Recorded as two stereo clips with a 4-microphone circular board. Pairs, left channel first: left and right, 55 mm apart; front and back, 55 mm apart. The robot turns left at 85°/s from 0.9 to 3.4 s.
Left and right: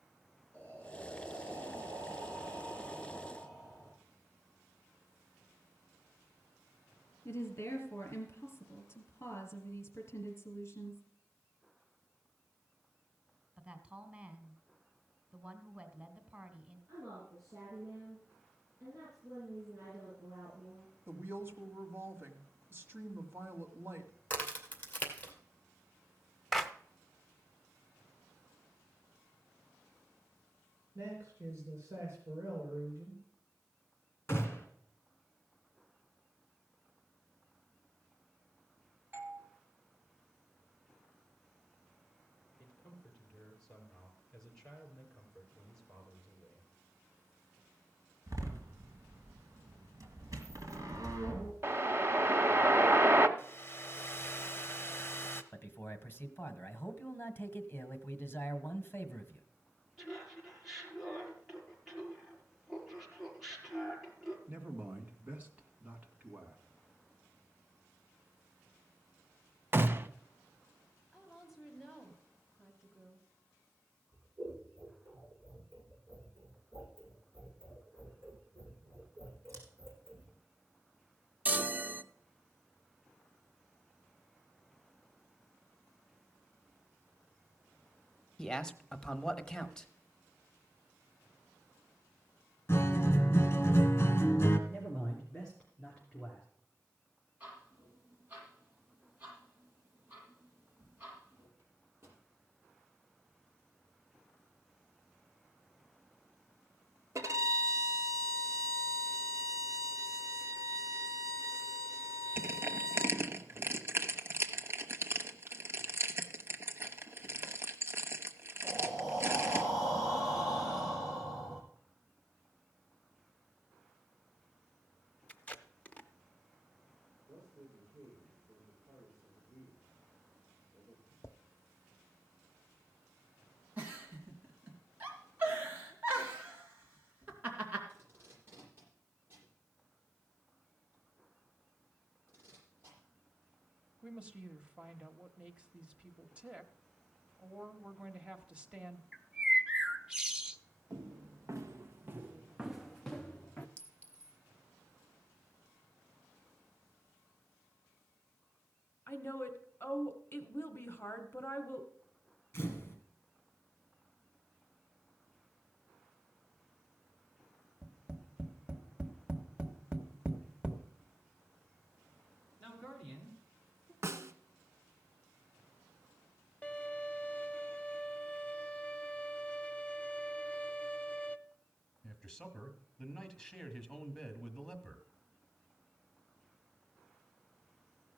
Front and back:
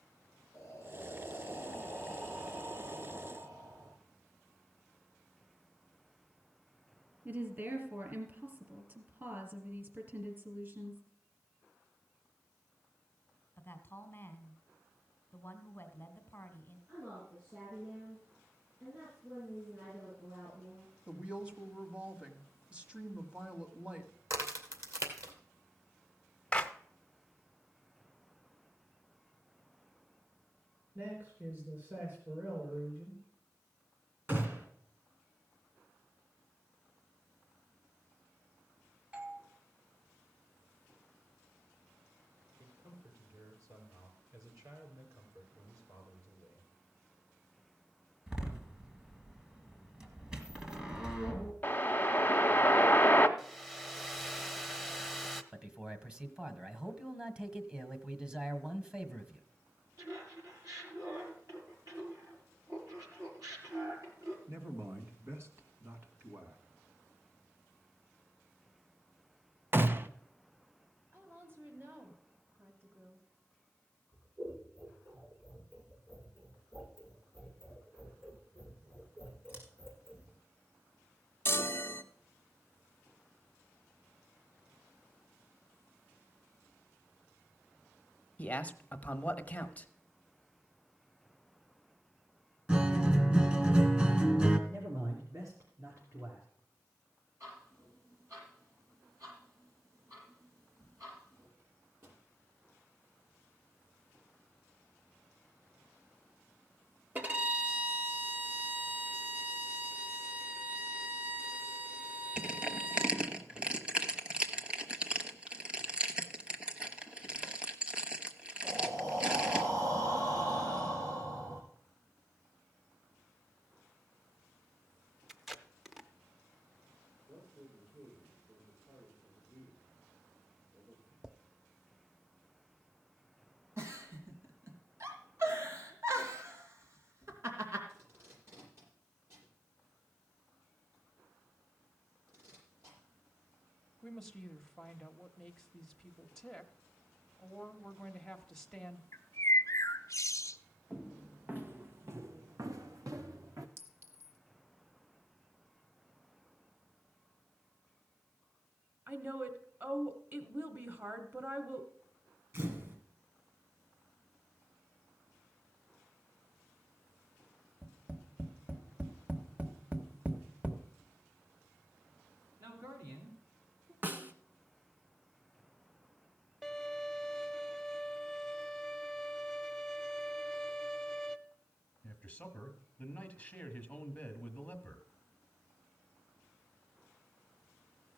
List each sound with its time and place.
0.5 s breathing: 30° left, 3 m; by 4.0 s 175° left, 3 m
7.2 s a woman speaking: 130° left, 2.5 m
13.6 s a woman speaking: 30° right, 1.5 m
16.9 s a woman speaking: 125° right, 8 m
21.1 s a woman speaking: 120° right, 1.7 m
24.3 s a crack: 150° left, 2.5 m
26.5 s a clap: straight ahead, 0.9 m
30.9 s a man speaking: 130° right, 4 m
34.3 s a gunshot: 135° left, 3 m
39.1 s a doorbell: 125° right, 2.5 m
42.6 s a man speaking: 165° left, 5 m
48.3 s a door slam: 105° right, 2.5 m
51.6 s a whoosh: 55° right, 0.9 m
53.4 s a hair dryer: 95° left, 0.9 m
55.5 s a man speaking: 120° left, 1.6 m
60.0 s laughter: 175° right, 5.5 m
64.5 s a man speaking: 150° right, 2.5 m
69.7 s a gunshot: 135° right, 0.7 m
71.1 s a woman speaking: 175° right, 1.9 m
74.1 s scissors: 140° right, 8.5 m
79.5 s scissors: 120° right, 4.5 m
81.5 s a chime: 35° right, 0.9 m
88.4 s a man speaking: 25° left, 1.0 m
92.7 s a guitar: 120° left, 1.7 m
94.7 s a man speaking: 170° left, 3.5 m
97.4 s ticking: 150° right, 9 m
101.6 s a microwave: 135° right, 5 m
107.2 s a violin: 120° right, 2.0 m
112.4 s crushing: 115° right, 1.1 m
118.6 s breathing: 165° right, 4 m
125.3 s tape being pulled: 100° left, 0.8 m
127.2 s a man speaking: 135° right, 8.5 m
131.2 s a drawer: 100° left, 0.5 m
133.8 s a giggle: 150° right, 2.5 m
137.9 s tape being pulled: 140° right, 7.5 m
144.0 s a woman speaking: 65° right, 1.0 m
149.1 s a bird: 15° right, 0.7 m
150.9 s footsteps: 105° right, 1.3 m; by 153.7 s 155° left, 1.2 m
153.8 s a clink: 150° left, 1.3 m
159.1 s a woman speaking: 135° left, 1.8 m
162.5 s a camera shutter: 140° left, 4 m
167.8 s tapping: 140° right, 1.3 m
172.6 s a man speaking: 175° left, 4 m
174.0 s a snare drum: 125° right, 1.0 m
176.6 s a violin: 75° left, 0.6 m
182.0 s a man speaking: 15° left, 1.4 m